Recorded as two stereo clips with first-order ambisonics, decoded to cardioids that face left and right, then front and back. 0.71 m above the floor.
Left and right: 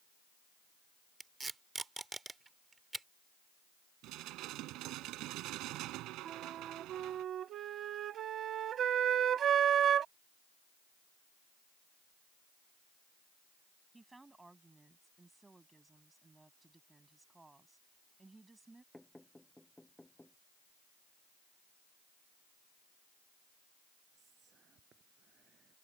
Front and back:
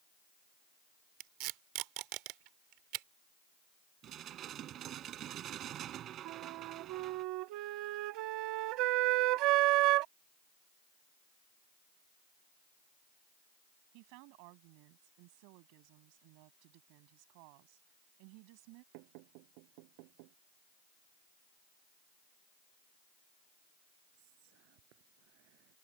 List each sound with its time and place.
1.2 s tape being pulled: 170° right
4.0 s dishes clattering: 130° right
6.2 s a flute: 150° right
13.9 s a woman speaking: 170° right
18.9 s knocking: 175° left
24.1 s whispering: 155° right